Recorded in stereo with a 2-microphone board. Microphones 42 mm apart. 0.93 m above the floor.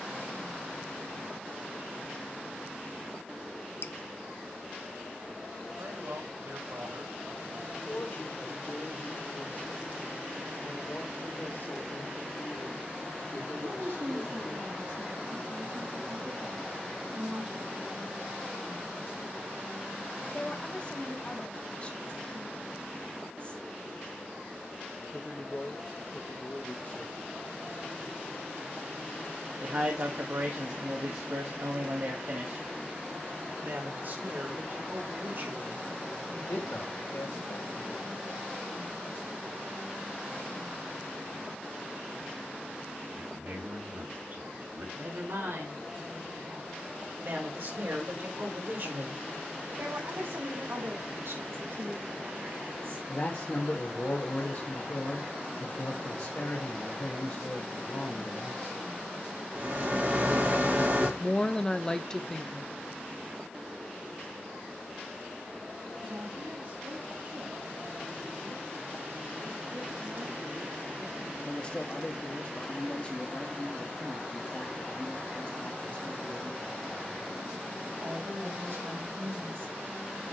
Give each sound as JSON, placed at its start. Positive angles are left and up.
{"t": 3.8, "sound": "dripping", "side_deg": 60, "distance_m": 0.6}
{"t": 5.8, "sound": "a man speaking", "side_deg": -80, "distance_m": 4.5}
{"t": 7.8, "sound": "a woman speaking", "side_deg": 65, "distance_m": 3.0}
{"t": 13.6, "sound": "a woman speaking", "side_deg": -45, "distance_m": 1.4}
{"t": 20.3, "sound": "a woman speaking", "side_deg": 35, "distance_m": 2.0}
{"t": 25.0, "sound": "a man speaking", "side_deg": 40, "distance_m": 0.9}
{"t": 29.6, "sound": "a man speaking", "side_deg": -60, "distance_m": 1.4}
{"t": 33.6, "sound": "a man speaking", "side_deg": -45, "distance_m": 2.5}
{"t": 36.3, "sound": "a man speaking", "side_deg": 80, "distance_m": 3.5}
{"t": 43.1, "sound": "a man speaking", "side_deg": -65, "distance_m": 4.0}
{"t": 45.0, "sound": "a woman speaking", "side_deg": -75, "distance_m": 4.0}
{"t": 47.2, "sound": "a man speaking", "side_deg": -60, "distance_m": 4.0}
{"t": 49.8, "sound": "a woman speaking", "side_deg": -85, "distance_m": 5.0}
{"t": 53.1, "sound": "a man speaking", "side_deg": 60, "distance_m": 1.6}
{"t": 59.5, "sound": "a rattle", "side_deg": -55, "distance_m": 3.0}
{"t": 61.2, "sound": "a woman speaking", "side_deg": 20, "distance_m": 0.7}
{"t": 66.0, "sound": "a woman speaking", "side_deg": -65, "distance_m": 2.5}
{"t": 71.4, "sound": "a man speaking", "side_deg": 25, "distance_m": 1.5}
{"t": 78.0, "sound": "a woman speaking", "side_deg": -80, "distance_m": 4.0}